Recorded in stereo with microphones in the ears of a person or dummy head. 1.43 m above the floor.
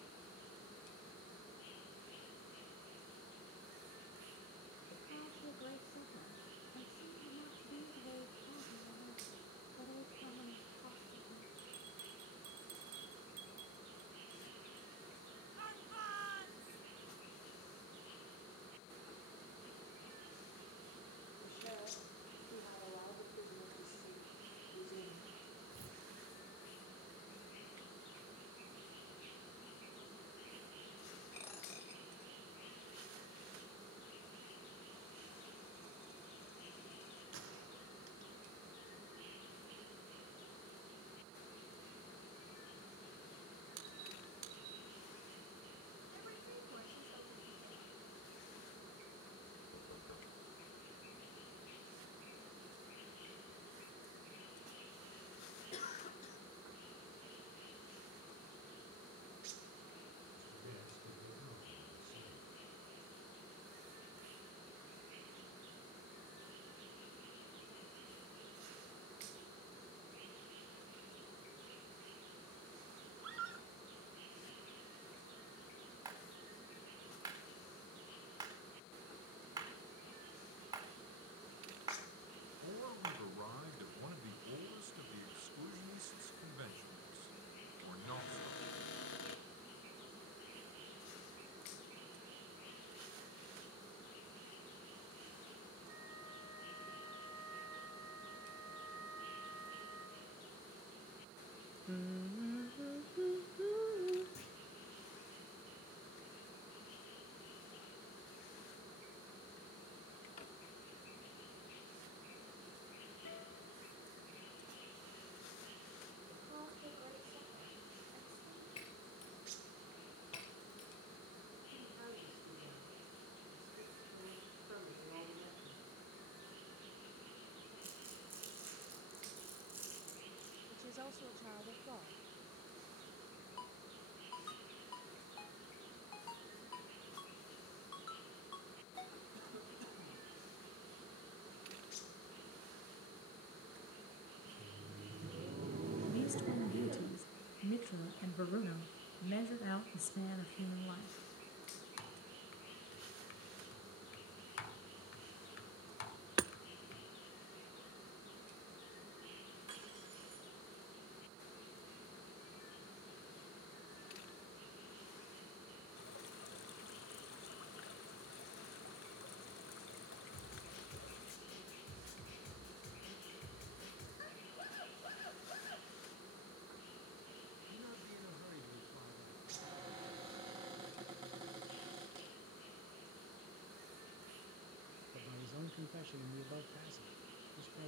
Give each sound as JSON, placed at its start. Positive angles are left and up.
{"t": 4.9, "sound": "a woman speaking", "side_deg": 45, "distance_m": 2.0}
{"t": 11.6, "sound": "a bell", "side_deg": -55, "distance_m": 2.5}
{"t": 15.6, "sound": "a shout", "side_deg": -55, "distance_m": 1.2}
{"t": 21.4, "sound": "a woman speaking", "side_deg": 55, "distance_m": 4.0}
{"t": 25.7, "sound": "tearing paper", "side_deg": -50, "distance_m": 2.5}
{"t": 31.3, "sound": "a dropped coin", "side_deg": 10, "distance_m": 0.7}
{"t": 37.3, "sound": "a gunshot", "side_deg": -70, "distance_m": 2.5}
{"t": 43.8, "sound": "a squeak", "side_deg": -80, "distance_m": 5.0}
{"t": 46.1, "sound": "a woman speaking", "side_deg": -55, "distance_m": 3.5}
{"t": 49.7, "sound": "knocking", "side_deg": 80, "distance_m": 3.5}
{"t": 55.7, "sound": "a cough", "side_deg": 35, "distance_m": 0.5}
{"t": 60.3, "sound": "a man speaking", "side_deg": -65, "distance_m": 7.5}
{"t": 73.2, "sound": "a scream", "side_deg": -80, "distance_m": 7.5}
{"t": 76.0, "sound": "a clap", "side_deg": -20, "distance_m": 4.5}
{"t": 82.6, "sound": "a man speaking", "side_deg": -80, "distance_m": 1.6}
{"t": 88.0, "sound": "a cupboard door", "side_deg": 65, "distance_m": 2.5}
{"t": 95.9, "sound": "a flute", "side_deg": -80, "distance_m": 7.0}
{"t": 101.9, "sound": "singing", "side_deg": -5, "distance_m": 1.1}
{"t": 104.3, "sound": "a clunk", "side_deg": 45, "distance_m": 5.5}
{"t": 110.4, "sound": "a drawer", "side_deg": 35, "distance_m": 0.9}
{"t": 113.2, "sound": "a guitar", "side_deg": 70, "distance_m": 2.0}
{"t": 116.3, "sound": "a woman speaking", "side_deg": -30, "distance_m": 7.0}
{"t": 118.8, "sound": "breaking glass", "side_deg": 25, "distance_m": 4.5}
{"t": 121.7, "sound": "a woman speaking", "side_deg": -65, "distance_m": 3.5}
{"t": 127.8, "sound": "crumpling", "side_deg": -10, "distance_m": 4.5}
{"t": 130.7, "sound": "a woman speaking", "side_deg": -15, "distance_m": 0.7}
{"t": 133.6, "sound": "a ringtone", "side_deg": 25, "distance_m": 0.9}
{"t": 139.3, "sound": "a cough", "side_deg": -75, "distance_m": 3.0}
{"t": 144.5, "sound": "laughter", "side_deg": -35, "distance_m": 1.0}
{"t": 146.1, "sound": "a woman speaking", "side_deg": 50, "distance_m": 1.9}
{"t": 152.0, "sound": "typing on a keyboard", "side_deg": 70, "distance_m": 2.5}
{"t": 156.4, "sound": "hammering", "side_deg": -25, "distance_m": 0.5}
{"t": 159.7, "sound": "cutlery clinking", "side_deg": -25, "distance_m": 4.0}
{"t": 166.0, "sound": "dripping", "side_deg": 50, "distance_m": 0.6}
{"t": 170.3, "sound": "a snare drum", "side_deg": 70, "distance_m": 5.0}
{"t": 174.2, "sound": "a scream", "side_deg": 40, "distance_m": 2.5}
{"t": 177.7, "sound": "a man speaking", "side_deg": -60, "distance_m": 0.9}
{"t": 179.5, "sound": "a cupboard door", "side_deg": -25, "distance_m": 8.0}
{"t": 185.1, "sound": "a man speaking", "side_deg": -50, "distance_m": 0.6}